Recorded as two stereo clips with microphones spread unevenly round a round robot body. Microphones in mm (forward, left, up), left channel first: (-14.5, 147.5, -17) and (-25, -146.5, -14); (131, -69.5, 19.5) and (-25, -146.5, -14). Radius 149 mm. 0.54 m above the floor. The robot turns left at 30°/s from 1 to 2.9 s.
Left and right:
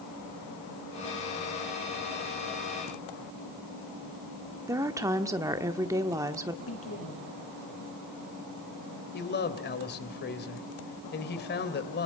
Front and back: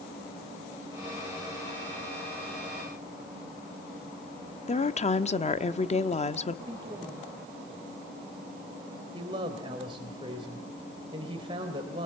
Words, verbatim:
There are times in our everyday lives when he loved Allison Fraser, and he found that love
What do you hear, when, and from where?
4.7 s a woman speaking: 15° right, 1.1 m
6.7 s a woman speaking: 130° left, 7 m
9.1 s a man speaking: 140° left, 3 m